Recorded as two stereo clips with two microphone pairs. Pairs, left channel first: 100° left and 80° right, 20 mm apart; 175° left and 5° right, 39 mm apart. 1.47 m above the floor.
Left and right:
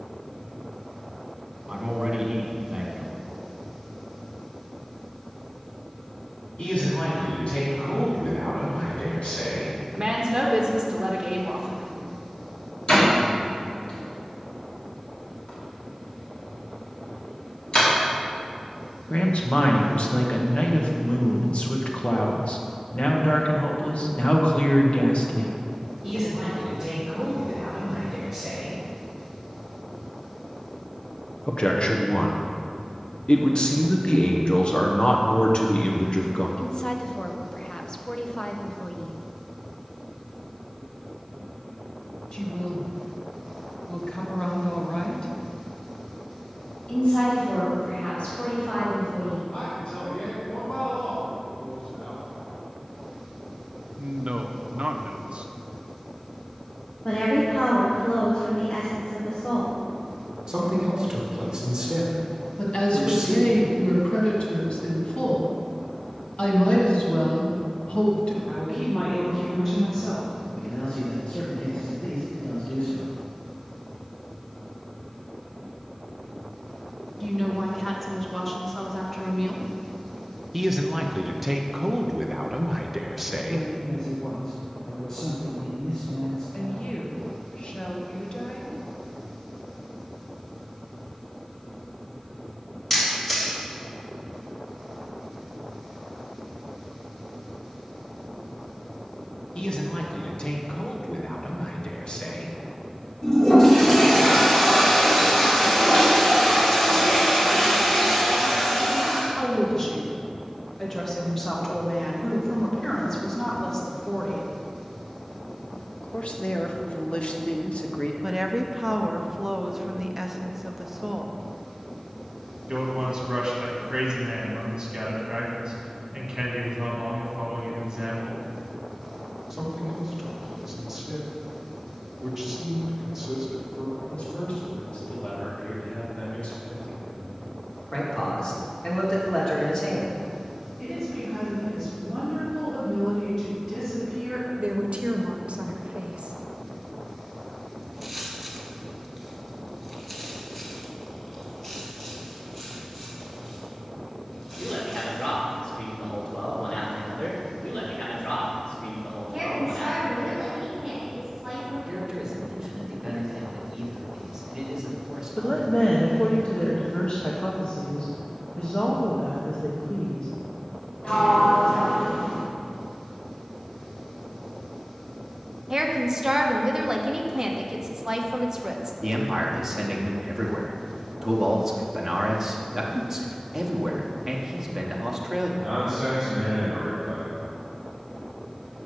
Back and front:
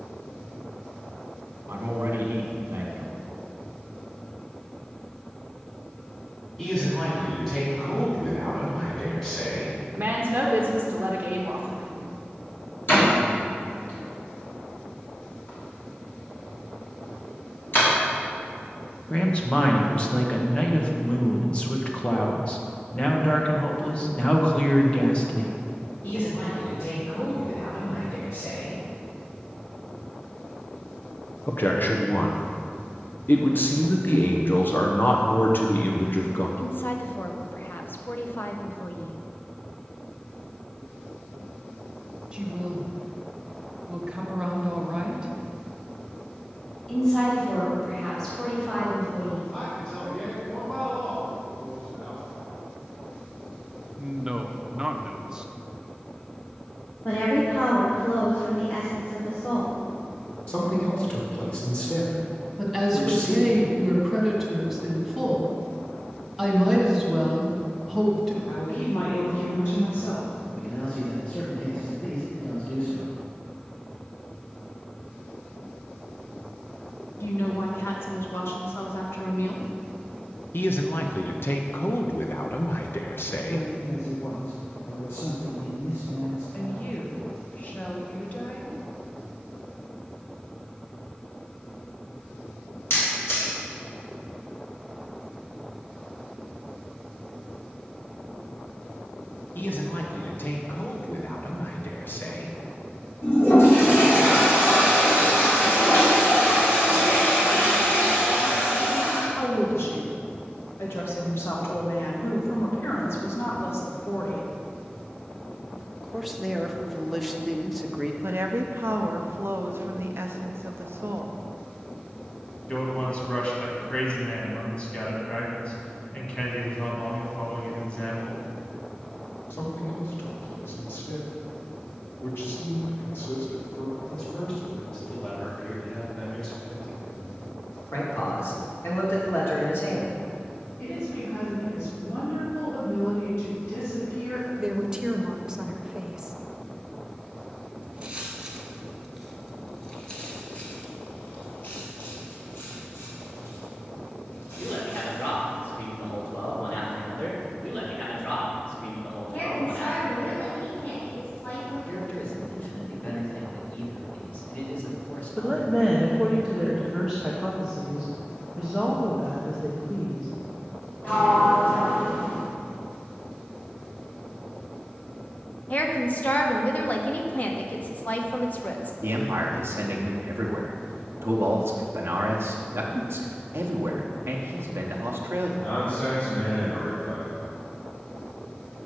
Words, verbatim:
I've already eaten, thank you. He isn't likely to take cold without him, I dare say. Man's no business to let a game walk. Graham's mind was like a night of moon and swift clouds, now dark and hopeless, now clear and ghastly. He isn't likely to take cold without him, I dare say. Objection one. It would seem that the angels are not more to the image of God. Inside the fort were perhaps forty-five employees. She will... will come around all right? Inside the fort were perhaps forty-five employees. I can tell you ain't one mile long. No, not notes. But every power flows from the essence of the soul. Something else took place instead. But as for paying your creditors in full, I might as well hope to... I will keep my ill humor to myself. We can ask you that in certain cases at least, you must do so. Do you know why cats always wash themselves after a meal? He isn't likely to take cold without him, I dare say. As it was, there was something in this man's... And you, shall you die? He isn't likely to take cold without him, I dare say. How old is she? Addressing himself to a man who, from appearance, was not less than forty. Of course they are foolishly disagreed, but every power flows from the essence of the soul. Don't want us to rush that crazy man among the scattered fragments, and Kennedy was not long in following an example. Something else took place instead, which seemed consistent for his first words. The letter appeared to have matters of pity. Frank paused and looked at the letter in his hand. It is because of his wonderful ability to disappear. There were tear marks on her face. You let me have a drop, screamed the whole twelve, one after another. You let me have a drop, screamed the whole twelve, one after another. Let me pick his flavor. Character is infinitely better than either of these, and it is of course... But let men, according to their diverse hypotheses, resolve that as they please. Hair can starve and wither like any plant that gets its life from its roots. The Empire is sending him everywhere. Tobolsk, Benares, Yakutsk, everywhere. And he's been to Australia. Nonsense, man, and everybody.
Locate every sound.
1.7 s a man speaking: 20° right, 1.4 m
6.6 s a man speaking: 100° left, 3.5 m
9.9 s a woman speaking: 40° right, 0.8 m
12.9 s a door slam: 140° left, 2.5 m
19.1 s a man speaking: 110° left, 1.0 m
26.0 s a man speaking: 170° right, 3 m
31.5 s a man speaking: 140° left, 0.8 m
36.6 s a woman speaking: 145° left, 0.7 m
42.3 s a woman speaking: 65° left, 1.3 m
46.9 s a woman speaking: 100° left, 2.5 m
49.5 s a man speaking: 100° left, 1.9 m
54.0 s a man speaking: 75° right, 0.7 m
57.0 s a woman speaking: 125° left, 1.1 m
60.5 s a man speaking: 140° right, 1.7 m
62.6 s a woman speaking: 80° left, 2.0 m
68.5 s a woman speaking: straight behind, 1.5 m
70.5 s a man speaking: 110° left, 1.2 m
77.2 s a woman speaking: 175° right, 1.3 m
80.5 s a man speaking: 160° right, 0.5 m
83.5 s a man speaking: 160° left, 1.1 m
86.5 s a woman speaking: 125° left, 1.4 m
92.9 s a camera shutter: straight behind, 2.5 m
99.5 s a man speaking: 140° left, 1.3 m
103.2 s a toilet flushing: 165° left, 3 m
109.4 s a woman speaking: 170° left, 1.6 m
115.7 s a man speaking: 85° left, 0.8 m
118.2 s a woman speaking: straight ahead, 0.7 m
122.7 s a man speaking: 130° right, 1.9 m
129.5 s a man speaking: 160° right, 1.8 m
134.0 s a man speaking: 105° left, 3 m
137.9 s a man speaking: 155° left, 2 m
140.8 s a woman speaking: 175° left, 3 m
144.6 s a woman speaking: 80° right, 0.9 m
147.8 s footsteps: 10° left, 1.6 m; by 155.6 s 175° left, 4 m
154.6 s a man speaking: 150° left, 2.5 m
157.6 s a man speaking: 115° left, 3 m
159.3 s a woman speaking: 140° right, 3 m
161.9 s a man speaking: 140° right, 1.7 m
165.4 s a woman speaking: 90° left, 0.9 m
171.0 s a sliding door: 135° left, 2.5 m
175.7 s a woman speaking: 140° right, 0.9 m
179.0 s a man speaking: straight ahead, 0.8 m
185.6 s a man speaking: 140° right, 2 m